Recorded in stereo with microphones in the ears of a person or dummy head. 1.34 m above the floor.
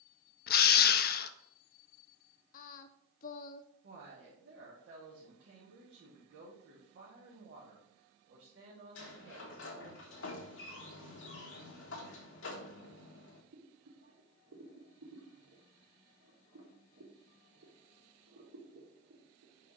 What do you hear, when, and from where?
0.5 s a drill: 55° left (ahead or behind), 0.5 m
2.5 s singing: 55° left (ahead or behind), 0.7 m
3.8 s a woman speaking: 70° right (ahead or behind), 2.5 m
8.9 s a sliding door: 85° left, 1.5 m
13.5 s boiling: 80° right, 3 m